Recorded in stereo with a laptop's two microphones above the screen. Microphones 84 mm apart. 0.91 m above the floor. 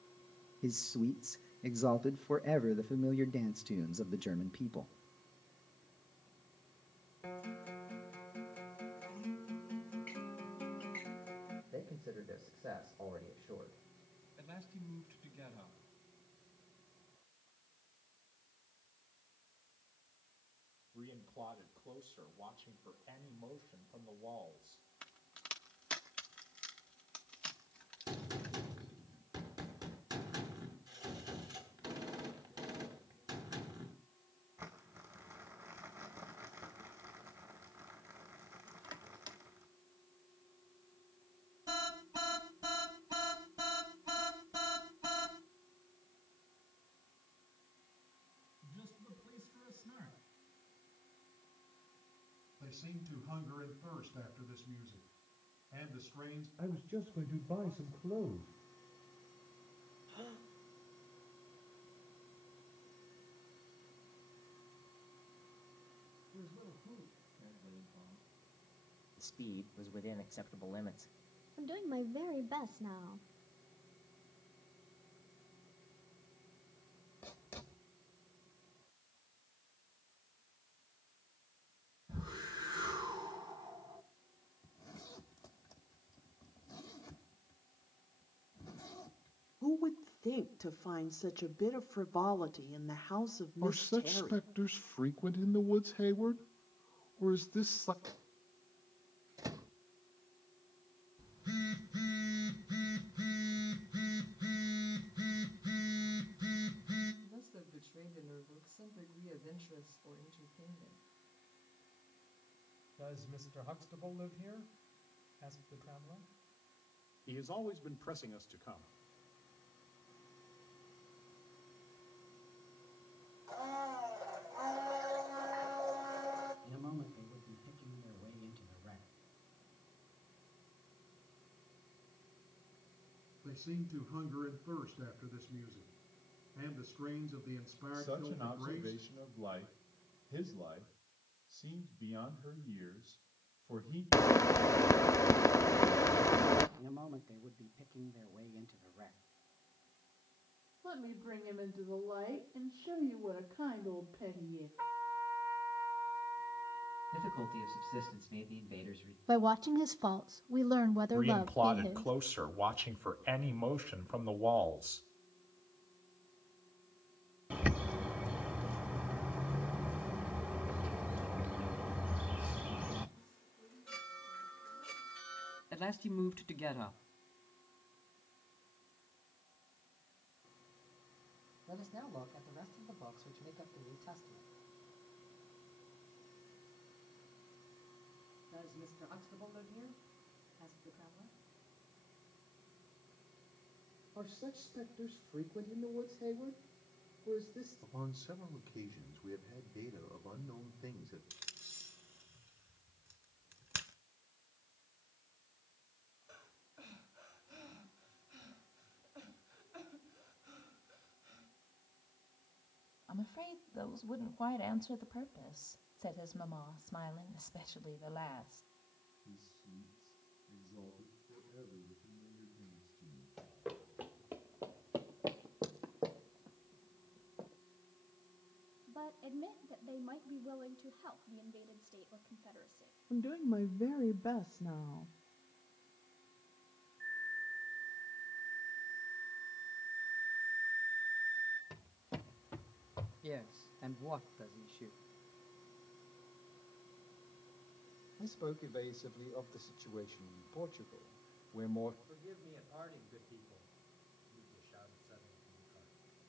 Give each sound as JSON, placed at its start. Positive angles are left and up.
{"t": 0.6, "sound": "a man speaking", "side_deg": -5, "distance_m": 0.8}
{"t": 7.2, "sound": "a guitar", "side_deg": 20, "distance_m": 2.0}
{"t": 11.7, "sound": "a man speaking", "side_deg": -75, "distance_m": 3.5}
{"t": 14.4, "sound": "a man speaking", "side_deg": -25, "distance_m": 5.0}
{"t": 20.9, "sound": "a man speaking", "side_deg": -75, "distance_m": 5.5}
{"t": 25.0, "sound": "a crack", "side_deg": 15, "distance_m": 1.4}
{"t": 28.1, "sound": "a gunshot", "side_deg": -55, "distance_m": 7.0}
{"t": 34.6, "sound": "crumpling", "side_deg": -35, "distance_m": 4.5}
{"t": 38.7, "sound": "crushing", "side_deg": -60, "distance_m": 1.8}
{"t": 41.7, "sound": "an alarm", "side_deg": -50, "distance_m": 8.5}
{"t": 48.6, "sound": "a man speaking", "side_deg": -30, "distance_m": 9.5}
{"t": 52.6, "sound": "a man speaking", "side_deg": -45, "distance_m": 7.0}
{"t": 56.6, "sound": "a man speaking", "side_deg": -30, "distance_m": 4.5}
{"t": 60.1, "sound": "a gasp", "side_deg": -65, "distance_m": 3.0}
{"t": 66.3, "sound": "a man speaking", "side_deg": -80, "distance_m": 9.5}
{"t": 69.2, "sound": "a man speaking", "side_deg": 40, "distance_m": 1.0}
{"t": 71.6, "sound": "a woman speaking", "side_deg": -55, "distance_m": 0.8}
{"t": 77.2, "sound": "writing", "side_deg": 30, "distance_m": 1.8}
{"t": 82.1, "sound": "a whoosh", "side_deg": -65, "distance_m": 2.5}
{"t": 84.6, "sound": "a zipper", "side_deg": 45, "distance_m": 2.0}
{"t": 89.6, "sound": "a woman speaking", "side_deg": 40, "distance_m": 1.1}
{"t": 93.6, "sound": "a man speaking", "side_deg": 25, "distance_m": 0.9}
{"t": 98.0, "sound": "a microwave", "side_deg": -45, "distance_m": 0.6}
{"t": 101.2, "sound": "a phone buzzing", "side_deg": -60, "distance_m": 4.0}
{"t": 107.2, "sound": "a woman speaking", "side_deg": -80, "distance_m": 7.5}
{"t": 113.0, "sound": "a woman speaking", "side_deg": -45, "distance_m": 5.0}
{"t": 117.3, "sound": "a man speaking", "side_deg": 40, "distance_m": 1.5}
{"t": 123.5, "sound": "a blender", "side_deg": -45, "distance_m": 5.0}
{"t": 126.6, "sound": "a man speaking", "side_deg": -75, "distance_m": 5.0}
{"t": 133.4, "sound": "a man speaking", "side_deg": -40, "distance_m": 9.0}
{"t": 137.9, "sound": "a man speaking", "side_deg": -60, "distance_m": 4.5}
{"t": 144.1, "sound": "a pop", "side_deg": 40, "distance_m": 0.7}
{"t": 146.8, "sound": "a man speaking", "side_deg": -45, "distance_m": 1.3}
{"t": 150.8, "sound": "a woman speaking", "side_deg": -65, "distance_m": 2.5}
{"t": 154.8, "sound": "a trumpet", "side_deg": -30, "distance_m": 1.2}
{"t": 157.1, "sound": "a man speaking", "side_deg": -90, "distance_m": 6.5}
{"t": 159.3, "sound": "a woman speaking", "side_deg": -50, "distance_m": 0.6}
{"t": 161.1, "sound": "a man speaking", "side_deg": -30, "distance_m": 2.5}
{"t": 167.5, "sound": "a bird", "side_deg": -20, "distance_m": 1.5}
{"t": 173.2, "sound": "a chime", "side_deg": 10, "distance_m": 2.5}
{"t": 175.7, "sound": "a man speaking", "side_deg": 20, "distance_m": 1.2}
{"t": 181.7, "sound": "a man speaking", "side_deg": -70, "distance_m": 5.5}
{"t": 188.5, "sound": "a woman speaking", "side_deg": -70, "distance_m": 9.0}
{"t": 194.2, "sound": "a man speaking", "side_deg": -75, "distance_m": 3.5}
{"t": 197.8, "sound": "a man speaking", "side_deg": -65, "distance_m": 3.0}
{"t": 201.3, "sound": "tape being pulled", "side_deg": -30, "distance_m": 2.0}
{"t": 206.3, "sound": "breathing", "side_deg": -50, "distance_m": 5.5}
{"t": 213.1, "sound": "a woman speaking", "side_deg": 55, "distance_m": 1.2}
{"t": 219.2, "sound": "a man speaking", "side_deg": -50, "distance_m": 7.0}
{"t": 223.4, "sound": "running footsteps", "side_deg": 0, "distance_m": 1.4}
{"t": 228.9, "sound": "a woman speaking", "side_deg": -65, "distance_m": 1.4}
{"t": 233.1, "sound": "a woman speaking", "side_deg": 45, "distance_m": 0.6}
{"t": 237.0, "sound": "a flute", "side_deg": 25, "distance_m": 4.0}
{"t": 241.7, "sound": "footsteps", "side_deg": -5, "distance_m": 2.5}
{"t": 243.2, "sound": "a man speaking", "side_deg": -15, "distance_m": 0.9}
{"t": 248.2, "sound": "a man speaking", "side_deg": 50, "distance_m": 1.2}
{"t": 252.1, "sound": "a man speaking", "side_deg": -60, "distance_m": 6.5}